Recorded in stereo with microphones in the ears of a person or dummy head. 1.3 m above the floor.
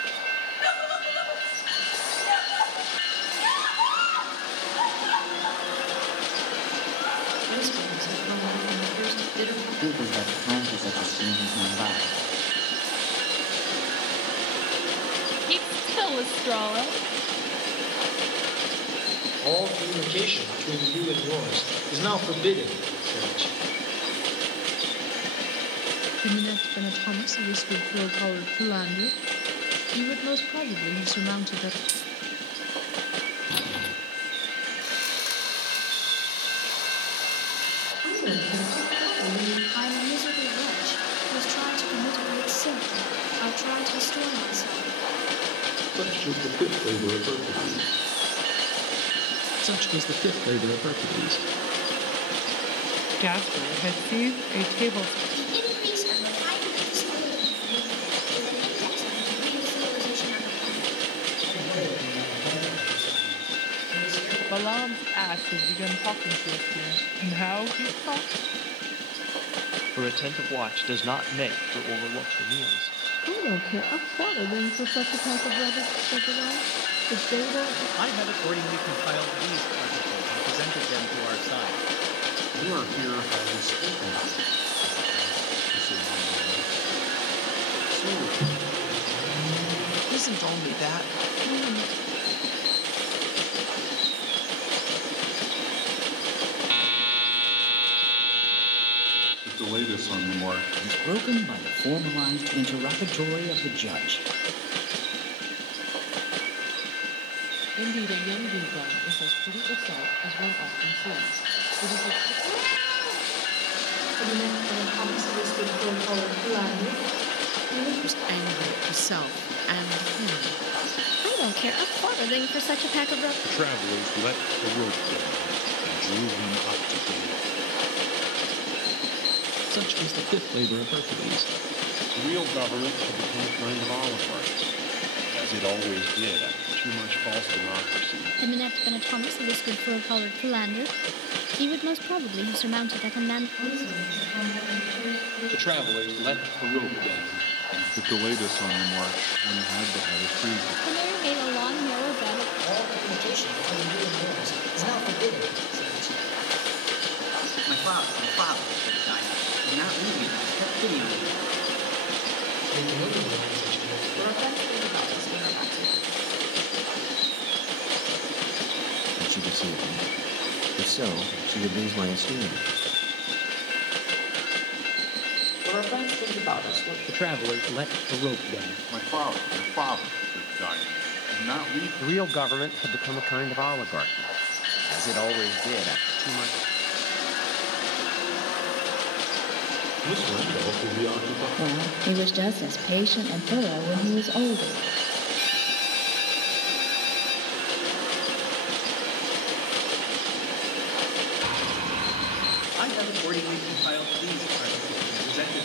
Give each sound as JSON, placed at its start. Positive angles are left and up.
{"t": 0.6, "sound": "a scream", "side_deg": 65, "distance_m": 3.5}
{"t": 7.5, "sound": "a woman speaking", "side_deg": -85, "distance_m": 5.5}
{"t": 9.8, "sound": "a man speaking", "side_deg": -10, "distance_m": 2.5}
{"t": 15.5, "sound": "a woman speaking", "side_deg": -5, "distance_m": 1.5}
{"t": 19.4, "sound": "a man speaking", "side_deg": -5, "distance_m": 4.0}
{"t": 26.2, "sound": "a woman speaking", "side_deg": 60, "distance_m": 1.6}
{"t": 31.9, "sound": "a dropped coin", "side_deg": -55, "distance_m": 1.4}
{"t": 33.5, "sound": "keys jangling", "side_deg": 30, "distance_m": 1.5}
{"t": 34.8, "sound": "sawing", "side_deg": 55, "distance_m": 4.0}
{"t": 38.0, "sound": "a woman speaking", "side_deg": -60, "distance_m": 6.0}
{"t": 39.7, "sound": "a woman speaking", "side_deg": 85, "distance_m": 4.0}
{"t": 45.9, "sound": "a man speaking", "side_deg": -5, "distance_m": 3.5}
{"t": 49.6, "sound": "a man speaking", "side_deg": -70, "distance_m": 1.3}
{"t": 53.2, "sound": "a woman speaking", "side_deg": 10, "distance_m": 1.7}
{"t": 55.3, "sound": "a woman speaking", "side_deg": 90, "distance_m": 9.5}
{"t": 61.5, "sound": "a man speaking", "side_deg": 90, "distance_m": 8.5}
{"t": 64.5, "sound": "a woman speaking", "side_deg": 10, "distance_m": 0.8}
{"t": 70.0, "sound": "a man speaking", "side_deg": -10, "distance_m": 1.0}
{"t": 73.3, "sound": "a woman speaking", "side_deg": 20, "distance_m": 1.1}
{"t": 78.0, "sound": "a man speaking", "side_deg": 70, "distance_m": 0.8}
{"t": 82.5, "sound": "a man speaking", "side_deg": -15, "distance_m": 2.0}
{"t": 88.4, "sound": "a microwave", "side_deg": -10, "distance_m": 0.6}
{"t": 90.1, "sound": "a woman speaking", "side_deg": 80, "distance_m": 1.3}
{"t": 96.7, "sound": "a buzzer", "side_deg": -10, "distance_m": 1.2}
{"t": 99.5, "sound": "a man speaking", "side_deg": -15, "distance_m": 3.0}
{"t": 100.8, "sound": "a man speaking", "side_deg": -25, "distance_m": 1.4}
{"t": 107.8, "sound": "a woman speaking", "side_deg": -25, "distance_m": 1.8}
{"t": 112.4, "sound": "a cat meowing", "side_deg": 50, "distance_m": 3.0}
{"t": 114.2, "sound": "a woman speaking", "side_deg": -15, "distance_m": 6.0}
{"t": 118.0, "sound": "a woman speaking", "side_deg": -65, "distance_m": 1.2}
{"t": 121.2, "sound": "a woman speaking", "side_deg": 50, "distance_m": 0.8}
{"t": 123.4, "sound": "a man speaking", "side_deg": 45, "distance_m": 0.7}
{"t": 129.7, "sound": "a man speaking", "side_deg": -75, "distance_m": 1.0}
{"t": 132.2, "sound": "a man speaking", "side_deg": -10, "distance_m": 2.0}
{"t": 138.4, "sound": "a woman speaking", "side_deg": -50, "distance_m": 0.6}
{"t": 143.6, "sound": "a woman speaking", "side_deg": 10, "distance_m": 9.5}
{"t": 145.5, "sound": "a man speaking", "side_deg": -25, "distance_m": 3.0}
{"t": 148.0, "sound": "a man speaking", "side_deg": -5, "distance_m": 1.4}
{"t": 150.8, "sound": "a woman speaking", "side_deg": 25, "distance_m": 0.5}
{"t": 152.6, "sound": "a man speaking", "side_deg": 50, "distance_m": 5.5}
{"t": 157.7, "sound": "a man speaking", "side_deg": -70, "distance_m": 3.0}
{"t": 162.7, "sound": "a man speaking", "side_deg": -55, "distance_m": 5.0}
{"t": 164.2, "sound": "a woman speaking", "side_deg": -55, "distance_m": 3.0}
{"t": 169.2, "sound": "a man speaking", "side_deg": -15, "distance_m": 1.7}
{"t": 175.7, "sound": "a woman speaking", "side_deg": 35, "distance_m": 4.0}
{"t": 177.1, "sound": "a man speaking", "side_deg": -5, "distance_m": 0.9}
{"t": 178.9, "sound": "a man speaking", "side_deg": -5, "distance_m": 2.5}
{"t": 182.0, "sound": "a man speaking", "side_deg": 15, "distance_m": 0.8}
{"t": 190.0, "sound": "a man speaking", "side_deg": -30, "distance_m": 3.0}
{"t": 191.6, "sound": "a woman speaking", "side_deg": -20, "distance_m": 3.0}
{"t": 195.4, "sound": "a ringtone", "side_deg": 50, "distance_m": 9.0}
{"t": 201.4, "sound": "a bird", "side_deg": -35, "distance_m": 4.0}
{"t": 202.8, "sound": "a man speaking", "side_deg": 60, "distance_m": 3.0}